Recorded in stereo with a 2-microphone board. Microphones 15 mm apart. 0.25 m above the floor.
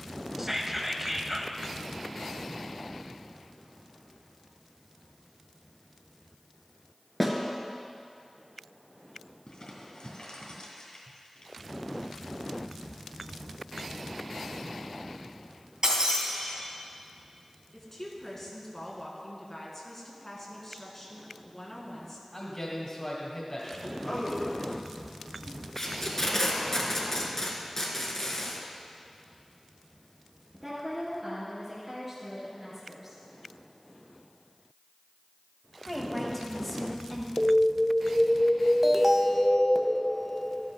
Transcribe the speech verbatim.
Persons while walking divide so as to pass an obstruction one-on-ones. I'm getting so I can hit that. Oh. That coin of the fund was a carriage load of masters. Hurry right to the suit and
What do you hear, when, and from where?
0.4 s whispering: 25° right (ahead or behind), 1.0 m
7.2 s a snare drum: 15° right (ahead or behind), 1.3 m
9.5 s crumpling: 70° left (ahead or behind), 2.5 m
15.8 s breaking glass: 65° right (ahead or behind), 3.5 m
17.7 s a woman speaking: 15° left (ahead or behind), 2.5 m
22.3 s a man speaking: 35° left (ahead or behind), 1.7 m
23.9 s a man speaking: 40° left (ahead or behind), 1.6 m
25.8 s tape being pulled: 25° left (ahead or behind), 1.5 m
30.5 s a woman speaking: 25° right (ahead or behind), 3.5 m
35.9 s a woman speaking: centre (ahead or behind), 1.5 m
37.4 s an alarm: 5° left (ahead or behind), 0.8 m
38.8 s an alarm: 15° right (ahead or behind), 0.8 m